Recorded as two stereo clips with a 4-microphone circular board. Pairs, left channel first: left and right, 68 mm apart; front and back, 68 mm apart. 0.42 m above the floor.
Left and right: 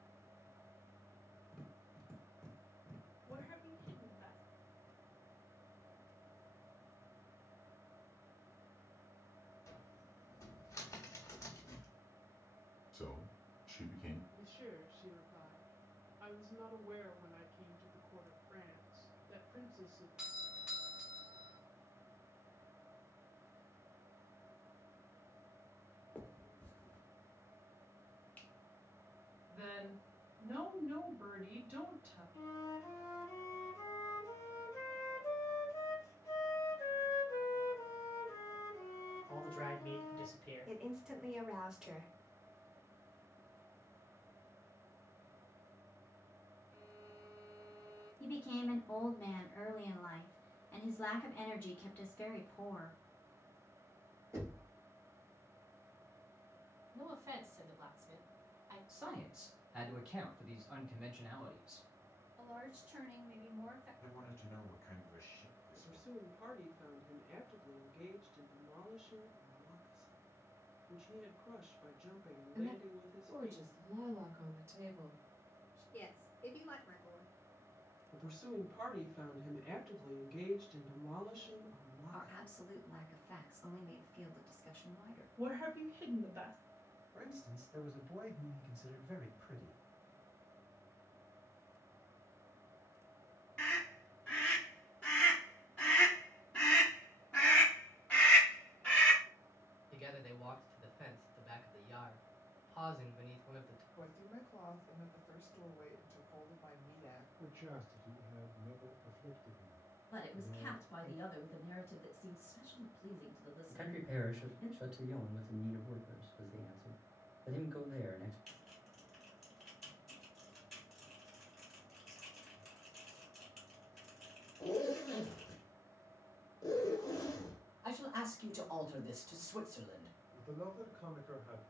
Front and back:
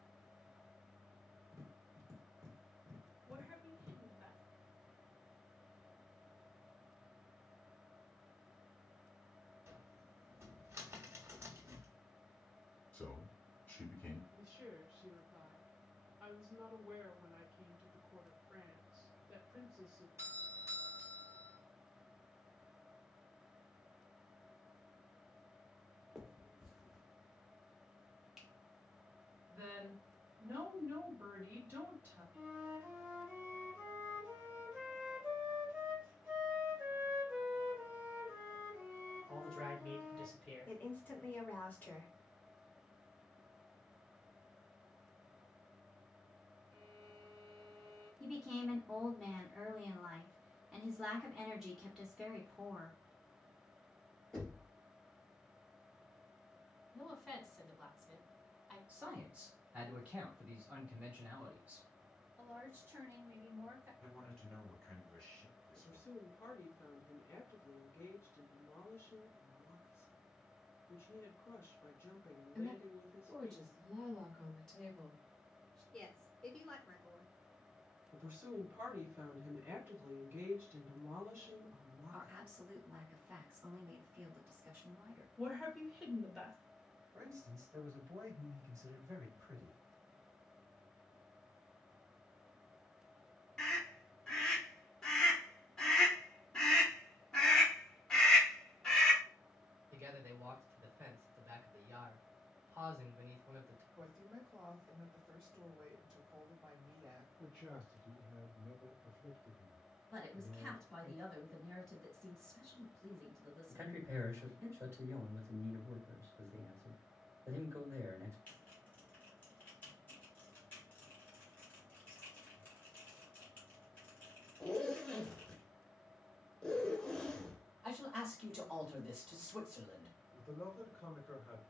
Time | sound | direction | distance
1.5 | tapping | 170° left | 1.0 m
3.3 | a woman speaking | 115° left | 1.6 m
9.7 | a cupboard door | 135° left | 0.9 m
12.9 | a man speaking | 10° left | 1.3 m
14.3 | a woman speaking | 105° right | 0.9 m
20.2 | a doorbell | 160° right | 2 m
26.1 | a finger snap | 110° left | 0.7 m
29.5 | a woman speaking | 140° right | 1.7 m
32.3 | a flute | 115° left | 0.9 m
39.3 | a man speaking | 60° left | 1.4 m
40.7 | a woman speaking | 20° right | 0.8 m
46.7 | a violin | 115° right | 1.8 m
48.2 | a woman speaking | 100° left | 0.8 m
54.3 | knocking | 80° right | 1.4 m
56.9 | a woman speaking | 90° right | 1.3 m
58.9 | a man speaking | 155° right | 1.3 m
62.4 | a woman speaking | 150° right | 1.6 m
64.0 | a man speaking | 85° left | 1.1 m
65.8 | a woman speaking | 15° right | 1.0 m
72.5 | a woman speaking | 80° right | 1.2 m
75.9 | a woman speaking | 70° left | 0.8 m
78.1 | a woman speaking | 175° right | 1.5 m
82.1 | a woman speaking | 140° left | 1.0 m
85.4 | a woman speaking | 95° right | 1.2 m
87.1 | a man speaking | 165° right | 1.7 m
93.6 | a scream | 60° left | 0.8 m
99.9 | a man speaking | 170° left | 1.3 m
104.0 | a woman speaking | 110° left | 1.1 m
107.4 | a man speaking | 95° right | 1.0 m
110.1 | a woman speaking | 85° left | 1.2 m
113.7 | a man speaking | 165° right | 1.7 m
118.5 | typing on a keyboard | 5° left | 1.4 m
124.6 | a zipper | 80° left | 0.5 m
127.8 | a man speaking | 100° right | 1.1 m
130.3 | a man speaking | 50° right | 1.0 m